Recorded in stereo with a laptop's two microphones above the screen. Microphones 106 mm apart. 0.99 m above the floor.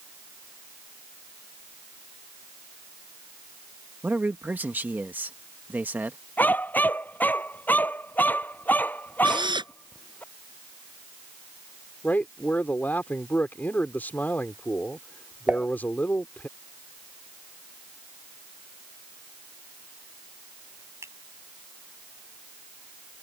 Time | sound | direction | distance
4.0 | a man speaking | 15° right (ahead or behind) | ?
6.4 | a dog barking | 15° left (ahead or behind) | ?
9.2 | a drill | 45° right (ahead or behind) | ?
12.0 | a man speaking | 15° left (ahead or behind) | ?
15.5 | dishes clattering | 15° right (ahead or behind) | ?
21.0 | a finger snap | 25° right (ahead or behind) | ?